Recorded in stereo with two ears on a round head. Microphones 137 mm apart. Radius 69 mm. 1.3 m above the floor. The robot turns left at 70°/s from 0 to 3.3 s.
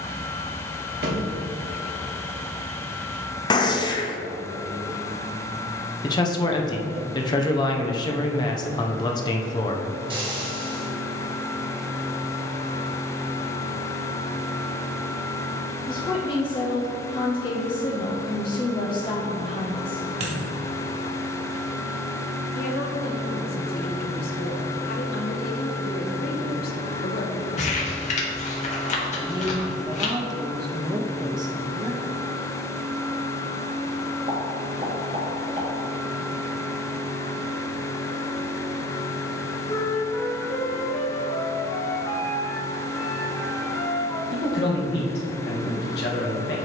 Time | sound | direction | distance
1.0 | a thud | 70° right (ahead or behind) | 1.6 m
3.5 | a gunshot | 30° left (ahead or behind) | 0.7 m
6.0 | a man speaking | 30° left (ahead or behind) | 0.7 m
10.1 | frying | 30° right (ahead or behind) | 1.5 m
15.9 | a woman speaking | 30° left (ahead or behind) | 0.7 m
20.2 | a dropped coin | 45° right (ahead or behind) | 1.7 m
22.6 | a woman speaking | 65° left (ahead or behind) | 1.1 m
27.6 | crumpling | 50° left (ahead or behind) | 1.4 m
29.1 | a woman speaking | 25° right (ahead or behind) | 1.1 m
34.3 | a pop | 35° right (ahead or behind) | 1.5 m
39.7 | a flute | 20° left (ahead or behind) | 1.2 m
44.3 | a man speaking | 75° left (ahead or behind) | 1.6 m